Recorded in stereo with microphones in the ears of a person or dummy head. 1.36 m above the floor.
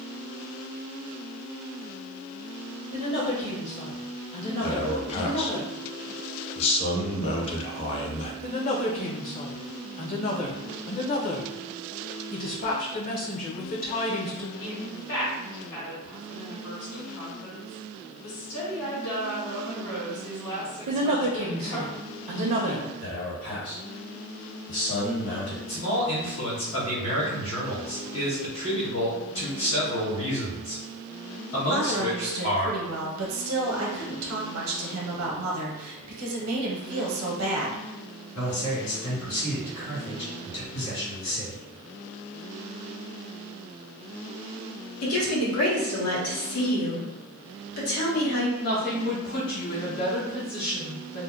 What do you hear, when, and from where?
2.9 s a woman speaking: 45° left (ahead or behind), 1.2 m
4.6 s a man speaking: 25° left (ahead or behind), 0.6 m
8.4 s a woman speaking: 45° left (ahead or behind), 0.7 m
14.6 s a woman speaking: 80° left, 1.6 m
20.9 s a woman speaking: 45° right (ahead or behind), 0.5 m
23.0 s a man speaking: 70° left (ahead or behind), 1.7 m
25.7 s a man speaking: 55° left (ahead or behind), 1.4 m
31.7 s a woman speaking: 90° right, 0.8 m
38.3 s a man speaking: 70° left (ahead or behind), 1.9 m
45.0 s a woman speaking: 85° left, 1.3 m
48.6 s a woman speaking: 55° left (ahead or behind), 1.4 m